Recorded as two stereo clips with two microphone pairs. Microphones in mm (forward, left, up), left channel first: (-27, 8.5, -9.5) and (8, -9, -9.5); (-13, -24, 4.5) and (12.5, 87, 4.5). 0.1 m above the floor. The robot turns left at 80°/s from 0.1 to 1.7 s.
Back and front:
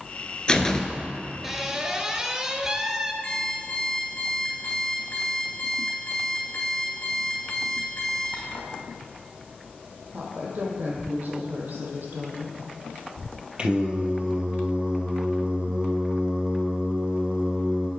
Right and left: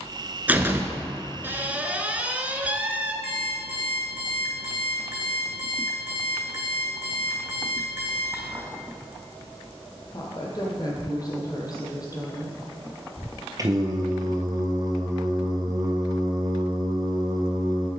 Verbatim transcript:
Papa, don't bamboozle her, said his daughter.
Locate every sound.
0.5 s a door slam: 125° left, 0.9 m; by 3.1 s 25° left, 0.9 m
3.2 s an alarm clock: 140° left, 3.5 m
10.1 s a woman speaking: 55° right, 2.5 m
13.6 s singing: 30° left, 1.4 m